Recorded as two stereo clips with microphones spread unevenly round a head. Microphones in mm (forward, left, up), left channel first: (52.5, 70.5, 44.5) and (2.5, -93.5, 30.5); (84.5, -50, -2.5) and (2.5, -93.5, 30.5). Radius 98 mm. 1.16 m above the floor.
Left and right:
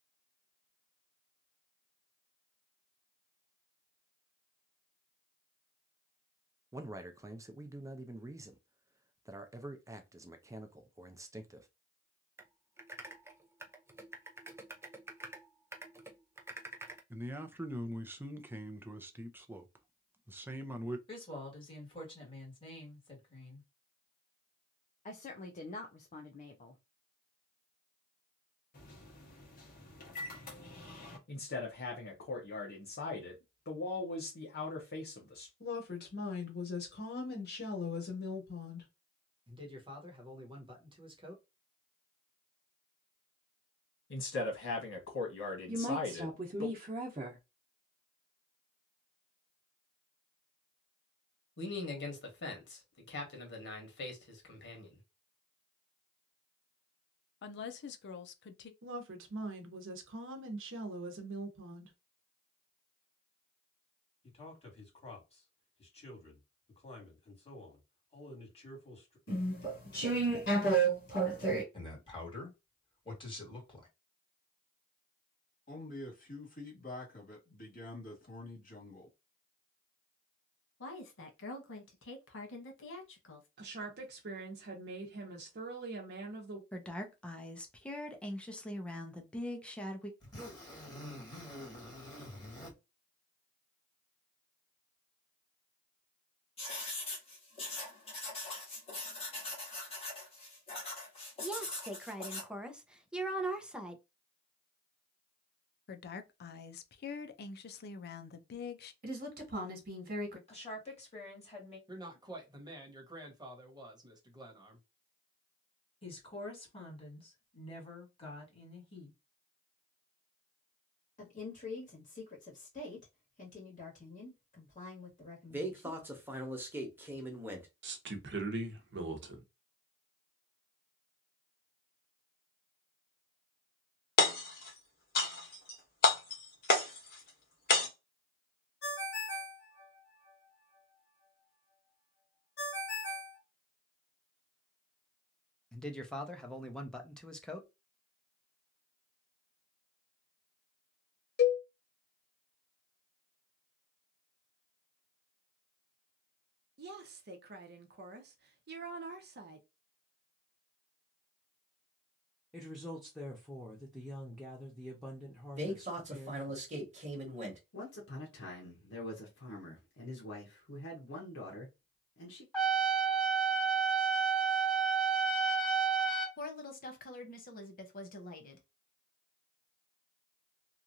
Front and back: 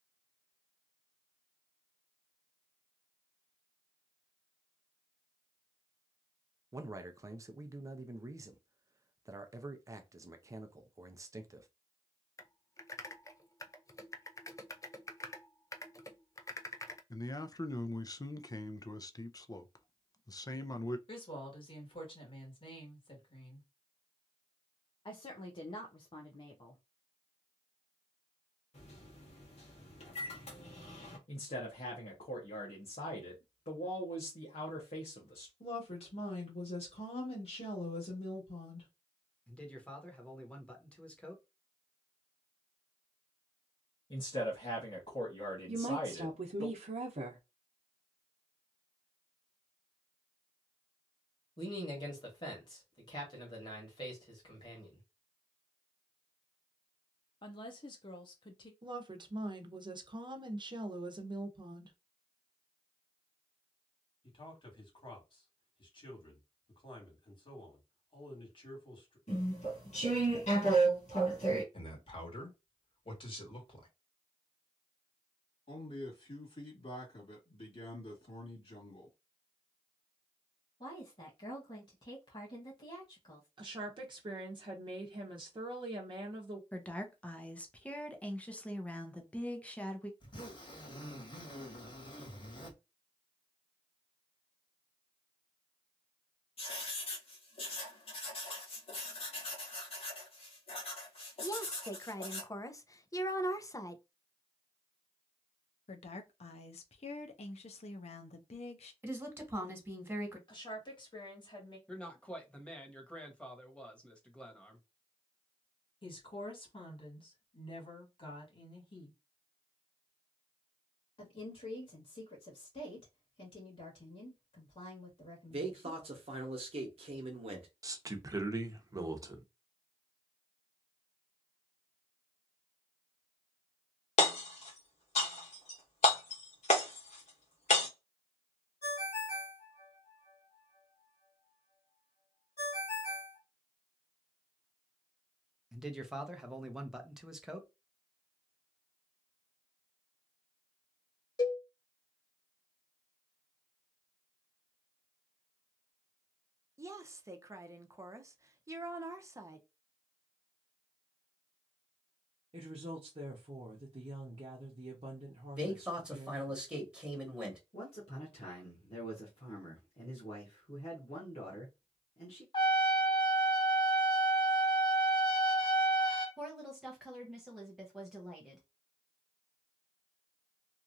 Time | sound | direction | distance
6.7 | a man speaking | 95° right | 0.6 m
12.4 | typing on a keyboard | 30° right | 0.6 m
17.1 | a man speaking | 30° right | 0.5 m
21.1 | a woman speaking | 10° left | 1.8 m
25.1 | a woman speaking | 25° left | 0.5 m
28.7 | a microwave | 35° left | 1.2 m
31.3 | a man speaking | 40° left | 0.8 m
35.6 | a woman speaking | 45° left | 1.5 m
39.5 | a man speaking | 45° right | 1.1 m
44.1 | a man speaking | 70° left | 1.2 m
45.7 | a woman speaking | 160° right | 0.7 m
51.6 | a man speaking | 65° left | 1.4 m
57.4 | a woman speaking | 55° left | 0.6 m
58.8 | a woman speaking | 110° right | 0.8 m
64.2 | a man speaking | 15° left | 1.8 m
69.3 | chewing | 65° left | 1.9 m
71.7 | a man speaking | 10° left | 1.7 m
75.7 | a man speaking | 30° left | 1.6 m
80.8 | a woman speaking | 80° left | 1.2 m
83.6 | a woman speaking | 105° right | 0.8 m
86.7 | a woman speaking | 15° right | 0.7 m
90.2 | a zipper | 5° left | 1.9 m
96.6 | writing | 15° left | 1.5 m
101.4 | a woman speaking | 20° right | 0.7 m
105.9 | a woman speaking | 40° left | 0.5 m
109.0 | a woman speaking | 80° right | 1.5 m
110.5 | a woman speaking | 20° left | 1.7 m
111.9 | a man speaking | 40° right | 1.3 m
116.0 | a woman speaking | 15° left | 1.9 m
121.2 | a woman speaking | 25° left | 1.6 m
125.5 | a man speaking | 175° right | 0.9 m
127.8 | a man speaking | 95° right | 0.9 m
134.2 | hammering | 55° left | 1.1 m
138.8 | a ringtone | 50° left | 1.4 m
145.7 | a man speaking | 20° right | 0.7 m
151.4 | a cowbell | 55° left | 0.7 m
156.8 | a woman speaking | 85° right | 0.8 m
162.5 | a woman speaking | 170° left | 0.7 m
165.5 | a man speaking | 65° right | 1.3 m
167.7 | a man speaking | 60° left | 0.9 m
172.5 | a trumpet | 10° right | 1.8 m
176.4 | a woman speaking | 110° left | 0.8 m